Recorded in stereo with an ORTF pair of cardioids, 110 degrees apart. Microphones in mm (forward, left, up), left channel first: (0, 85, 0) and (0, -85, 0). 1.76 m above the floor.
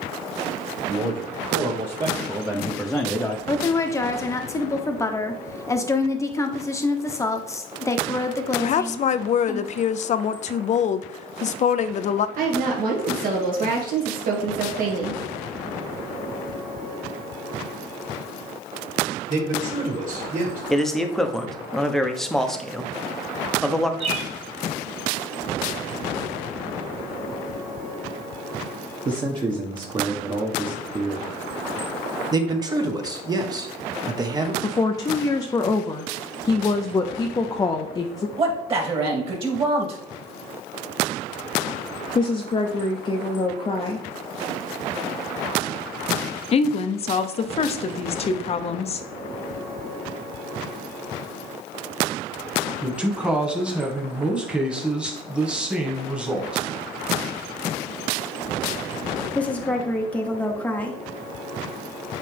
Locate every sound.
0.9 s a man speaking: 50° right, 1.4 m; by 3.4 s 20° left, 1.0 m
3.5 s a woman speaking: 20° left, 1.0 m
8.6 s a woman speaking: 45° left, 0.5 m
12.4 s a woman speaking: 55° right, 2 m
19.3 s a man speaking: 50° right, 3.5 m
20.7 s a man speaking: straight ahead, 0.9 m
24.0 s a bird: 30° right, 2.0 m
29.1 s a man speaking: 25° right, 1.4 m
32.3 s a man speaking: 25° right, 1.0 m
34.6 s a woman speaking: 20° left, 0.6 m
38.4 s a man speaking: 35° right, 2.5 m
42.1 s a woman speaking: 30° left, 0.8 m
46.5 s a woman speaking: 40° left, 0.8 m
52.8 s a man speaking: 5° right, 1.7 m
59.4 s a woman speaking: 10° left, 0.9 m